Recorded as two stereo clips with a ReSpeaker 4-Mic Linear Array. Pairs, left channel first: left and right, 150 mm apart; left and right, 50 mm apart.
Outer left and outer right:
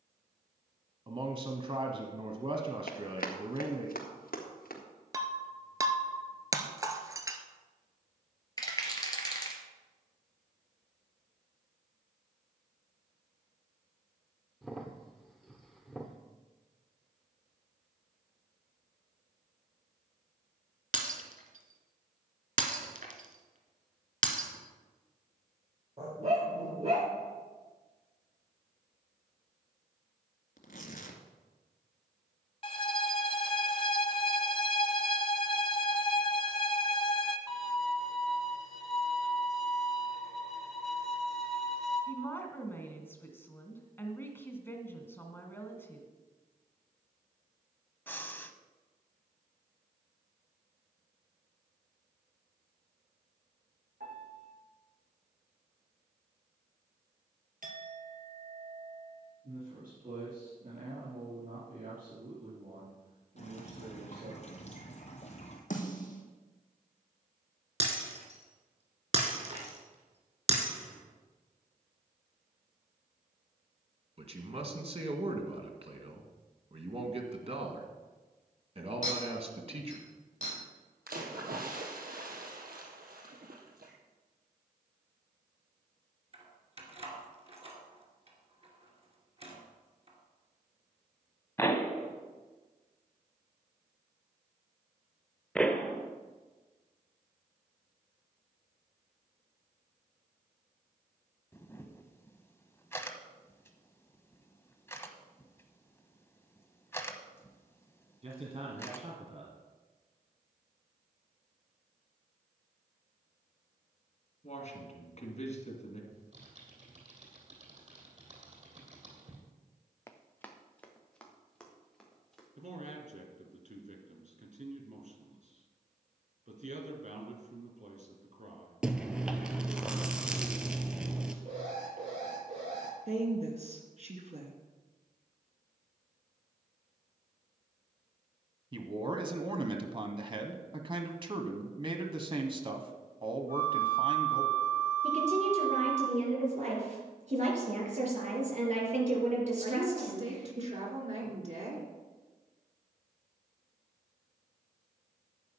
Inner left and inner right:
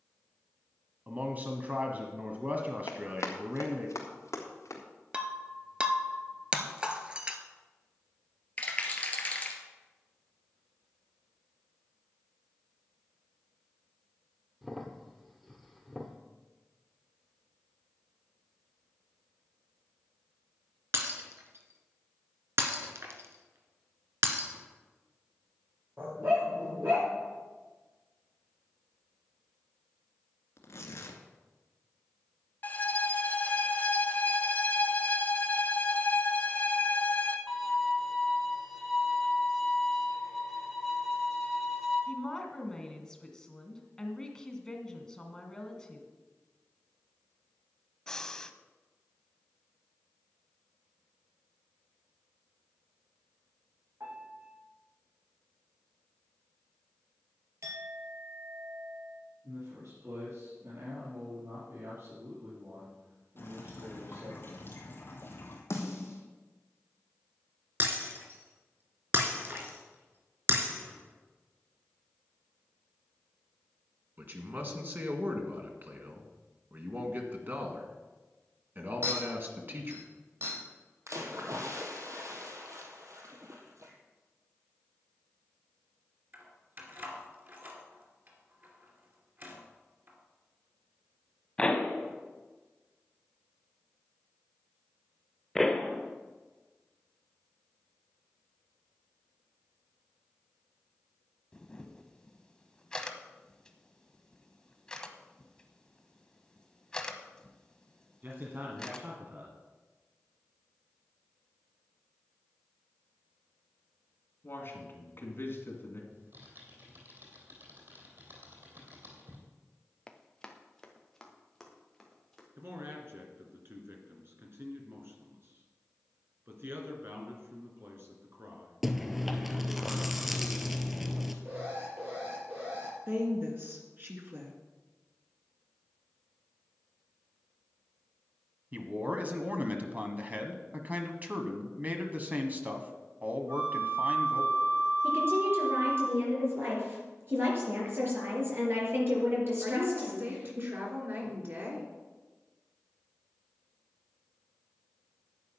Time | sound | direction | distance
1.1 | a man speaking | 35° right (ahead or behind) | 1.1 m
2.9 | running footsteps | 80° left | 2.0 m
5.1 | breaking glass | 20° right (ahead or behind) | 1.1 m
8.6 | a rattle | 25° left (ahead or behind) | 2.5 m
14.6 | a crack | centre (ahead or behind) | 1.3 m
20.9 | breaking glass | 60° right (ahead or behind) | 1.7 m
26.0 | a dog barking | 45° right (ahead or behind) | 7 m
30.6 | tearing paper | 65° left (ahead or behind) | 1.8 m
32.6 | a violin | 35° left (ahead or behind) | 0.7 m
37.5 | a violin | centre (ahead or behind) | 2.5 m
42.1 | a woman speaking | 15° left (ahead or behind) | 1.7 m
48.1 | breathing | 15° left (ahead or behind) | 0.7 m
54.0 | a piano | 70° right (ahead or behind) | 6.5 m
57.6 | a clink | 70° right (ahead or behind) | 2.5 m
59.4 | a man speaking | 70° right (ahead or behind) | 5 m
63.4 | dripping | 50° left (ahead or behind) | 2 m
65.7 | a snare drum | 60° left (ahead or behind) | 3 m
67.8 | breaking glass | 45° right (ahead or behind) | 4 m
74.2 | a man speaking | 45° right (ahead or behind) | 1.9 m
79.0 | a clink | 60° right (ahead or behind) | 5 m
81.1 | a splash | 80° right | 2 m
86.3 | keys jangling | 40° right (ahead or behind) | 2.5 m
91.6 | a pop | 15° left (ahead or behind) | 1.4 m
95.5 | a pop | 5° left (ahead or behind) | 1.3 m
101.5 | a camera shutter | 15° left (ahead or behind) | 1.1 m
108.2 | a man speaking | 45° right (ahead or behind) | 1.9 m
114.4 | a man speaking | 50° left (ahead or behind) | 2.5 m
116.1 | typing on a keyboard | 50° right (ahead or behind) | 3 m
120.1 | running footsteps | 15° left (ahead or behind) | 1.4 m
122.6 | a man speaking | 55° right (ahead or behind) | 2.5 m
128.8 | chewing | 5° right (ahead or behind) | 1.0 m
131.4 | an alarm | 55° right (ahead or behind) | 5.5 m
133.1 | a woman speaking | 50° right (ahead or behind) | 2 m
138.7 | a man speaking | 35° right (ahead or behind) | 1.3 m
143.5 | a flute | 75° right (ahead or behind) | 5.5 m
145.0 | a woman speaking | 50° right (ahead or behind) | 4.5 m
149.6 | a woman speaking | 50° right (ahead or behind) | 3.5 m